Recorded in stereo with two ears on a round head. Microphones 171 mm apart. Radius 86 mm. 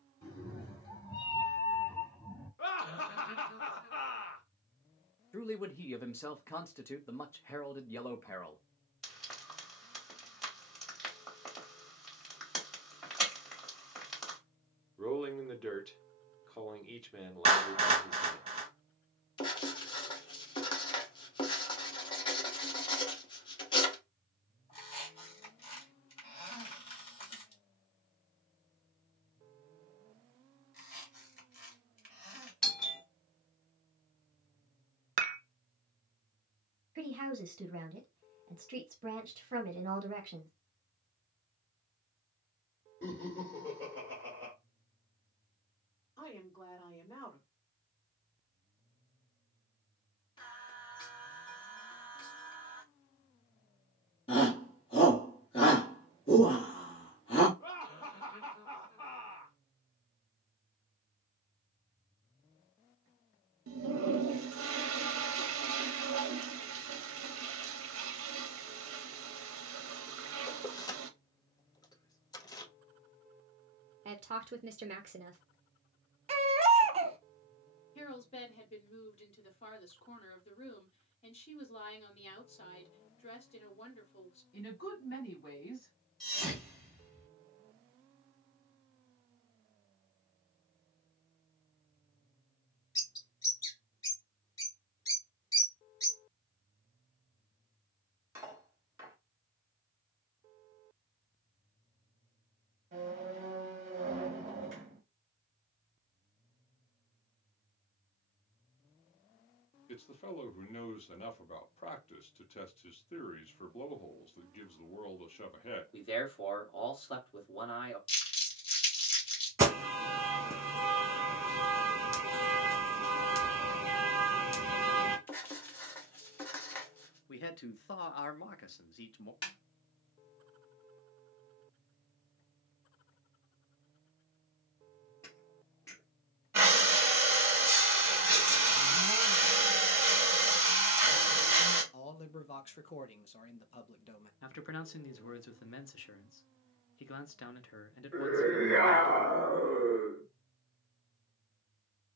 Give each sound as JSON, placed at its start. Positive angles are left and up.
{"t": 0.2, "sound": "a cat meowing", "side_deg": 25, "distance_m": 2.0}
{"t": 2.6, "sound": "laughter", "side_deg": 60, "distance_m": 0.8}
{"t": 5.3, "sound": "a man speaking", "side_deg": 10, "distance_m": 0.6}
{"t": 9.0, "sound": "frying", "side_deg": 0, "distance_m": 1.6}
{"t": 15.0, "sound": "a man speaking", "side_deg": 5, "distance_m": 0.9}
{"t": 17.4, "sound": "a clap", "side_deg": -35, "distance_m": 1.7}
{"t": 19.4, "sound": "writing", "side_deg": 25, "distance_m": 0.7}
{"t": 24.7, "sound": "a squeak", "side_deg": 30, "distance_m": 1.9}
{"t": 30.7, "sound": "a squeak", "side_deg": -5, "distance_m": 2.5}
{"t": 32.6, "sound": "a doorbell", "side_deg": 5, "distance_m": 1.3}
{"t": 35.2, "sound": "dishes clattering", "side_deg": -40, "distance_m": 0.7}
{"t": 37.0, "sound": "a woman speaking", "side_deg": -30, "distance_m": 1.0}
{"t": 43.0, "sound": "laughter", "side_deg": 15, "distance_m": 2.0}
{"t": 46.2, "sound": "a woman speaking", "side_deg": 20, "distance_m": 2.0}
{"t": 50.4, "sound": "singing", "side_deg": 25, "distance_m": 1.1}
{"t": 54.3, "sound": "a shout", "side_deg": 30, "distance_m": 1.2}
{"t": 57.6, "sound": "laughter", "side_deg": 15, "distance_m": 2.0}
{"t": 63.7, "sound": "a toilet flushing", "side_deg": -80, "distance_m": 0.7}
{"t": 70.5, "sound": "keys jangling", "side_deg": 20, "distance_m": 0.7}
{"t": 74.0, "sound": "a woman speaking", "side_deg": -35, "distance_m": 0.6}
{"t": 76.3, "sound": "a baby crying", "side_deg": -35, "distance_m": 0.6}
{"t": 78.0, "sound": "a woman speaking", "side_deg": 35, "distance_m": 1.3}
{"t": 84.5, "sound": "a woman speaking", "side_deg": 55, "distance_m": 1.3}
{"t": 86.2, "sound": "a thud", "side_deg": 0, "distance_m": 2.5}
{"t": 93.0, "sound": "a bird", "side_deg": 20, "distance_m": 2.0}
{"t": 98.3, "sound": "cutlery clinking", "side_deg": -15, "distance_m": 1.6}
{"t": 102.9, "sound": "a squeak", "side_deg": -40, "distance_m": 0.9}
{"t": 109.9, "sound": "a man speaking", "side_deg": 35, "distance_m": 0.9}
{"t": 115.9, "sound": "a man speaking", "side_deg": 30, "distance_m": 1.3}
{"t": 118.1, "sound": "crumpling", "side_deg": 30, "distance_m": 1.8}
{"t": 119.6, "sound": "an alarm", "side_deg": -15, "distance_m": 1.4}
{"t": 125.3, "sound": "writing", "side_deg": 10, "distance_m": 0.8}
{"t": 127.3, "sound": "a man speaking", "side_deg": 60, "distance_m": 0.6}
{"t": 129.4, "sound": "a snare drum", "side_deg": 30, "distance_m": 1.2}
{"t": 135.2, "sound": "footsteps", "side_deg": 15, "distance_m": 1.8}
{"t": 136.5, "sound": "breathing", "side_deg": -15, "distance_m": 1.4}
{"t": 141.9, "sound": "a man speaking", "side_deg": 35, "distance_m": 0.5}
{"t": 144.4, "sound": "a man speaking", "side_deg": 70, "distance_m": 0.6}
{"t": 148.1, "sound": "a scream", "side_deg": 0, "distance_m": 2.0}